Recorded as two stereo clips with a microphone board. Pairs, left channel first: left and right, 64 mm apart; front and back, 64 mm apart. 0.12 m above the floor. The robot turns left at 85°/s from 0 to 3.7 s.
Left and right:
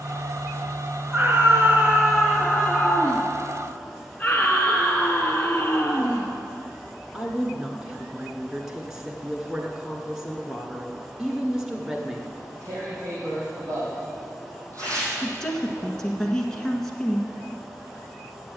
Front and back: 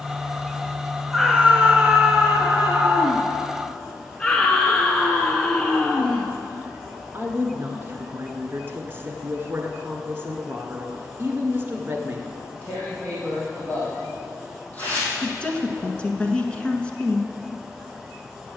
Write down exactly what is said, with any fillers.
I would not have my reader to accept you for an accomplice in the robbery, even Mister Redmain. Carry paper above. The difficulty, but he can't speak.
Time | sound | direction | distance
1.1 | a scream | 95° right | 1.4 m
7.1 | a woman speaking | 165° right | 1.3 m
12.3 | tearing paper | 60° right | 4 m
15.2 | a woman speaking | 25° left | 1.1 m